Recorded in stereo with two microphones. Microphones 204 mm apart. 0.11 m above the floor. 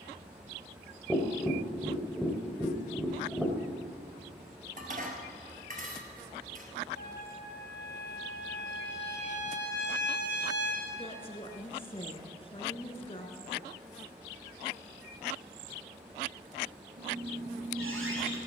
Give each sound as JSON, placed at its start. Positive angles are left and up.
{"t": 1.1, "sound": "tapping", "side_deg": 0, "distance_m": 3.0}
{"t": 4.8, "sound": "dishes clattering", "side_deg": -40, "distance_m": 1.5}
{"t": 7.0, "sound": "a trumpet", "side_deg": 60, "distance_m": 2.5}
{"t": 11.0, "sound": "a woman speaking", "side_deg": 25, "distance_m": 1.4}
{"t": 17.0, "sound": "a squeak", "side_deg": -85, "distance_m": 4.5}